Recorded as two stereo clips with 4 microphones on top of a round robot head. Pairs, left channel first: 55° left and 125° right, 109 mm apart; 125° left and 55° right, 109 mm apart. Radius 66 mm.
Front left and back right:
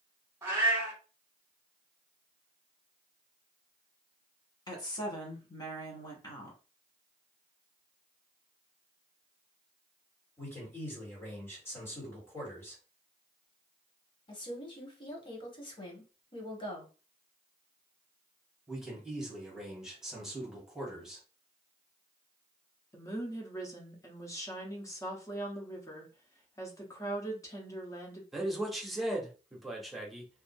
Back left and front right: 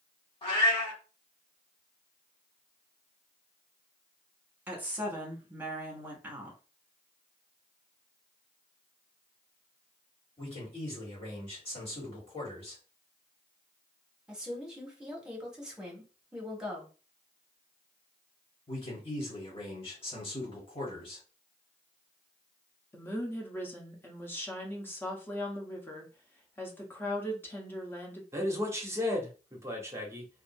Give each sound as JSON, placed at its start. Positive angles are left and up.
{"t": 0.4, "sound": "a cat meowing", "azimuth_deg": 165, "distance_m": 1.3}
{"t": 4.7, "sound": "a woman speaking", "azimuth_deg": 15, "distance_m": 1.2}
{"t": 10.4, "sound": "a man speaking", "azimuth_deg": 115, "distance_m": 1.9}
{"t": 14.3, "sound": "a woman speaking", "azimuth_deg": 25, "distance_m": 1.1}
{"t": 18.7, "sound": "a man speaking", "azimuth_deg": 150, "distance_m": 1.7}
{"t": 22.9, "sound": "a woman speaking", "azimuth_deg": 75, "distance_m": 0.9}
{"t": 28.3, "sound": "a man speaking", "azimuth_deg": -35, "distance_m": 0.9}